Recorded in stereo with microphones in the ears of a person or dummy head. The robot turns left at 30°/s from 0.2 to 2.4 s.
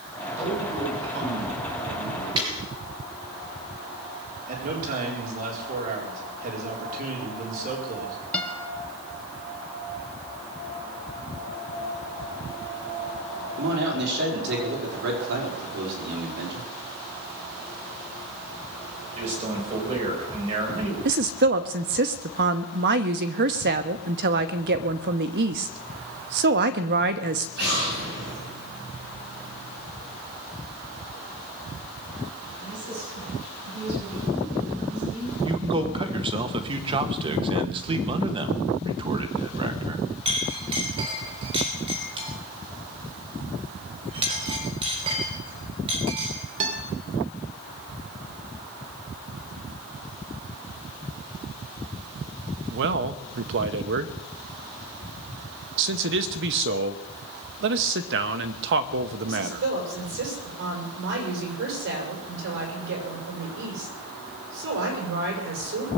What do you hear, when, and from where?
0.4 s a man speaking: 5° right, 9 m; by 2.3 s 65° right, 9 m
2.4 s breaking glass: 25° right (ahead or behind), 5 m
4.5 s a man speaking: 50° right (ahead or behind), 4.5 m
8.3 s a guitar: 5° left (ahead or behind), 1.6 m
13.6 s a man speaking: 60° right (ahead or behind), 4.5 m
19.1 s a man speaking: 35° right (ahead or behind), 6.5 m
21.1 s a woman speaking: 50° right (ahead or behind), 0.8 m
27.6 s an explosion: 60° right (ahead or behind), 9 m
32.6 s a woman speaking: 80° right, 6 m
35.4 s a man speaking: 30° right (ahead or behind), 1.5 m
40.2 s a clink: 30° right (ahead or behind), 4 m
46.6 s a guitar: 45° right (ahead or behind), 3 m
52.7 s a man speaking: 70° right (ahead or behind), 1.0 m
59.2 s a woman speaking: 65° right (ahead or behind), 6.5 m